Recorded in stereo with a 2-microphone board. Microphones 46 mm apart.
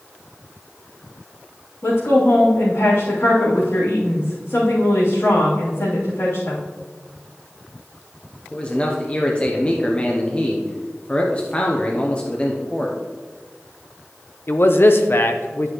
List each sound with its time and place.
1.8 s a woman speaking: 65° left (ahead or behind), 3.5 m
8.5 s a man speaking: 25° left (ahead or behind), 0.8 m
14.5 s a man speaking: 55° left (ahead or behind), 0.8 m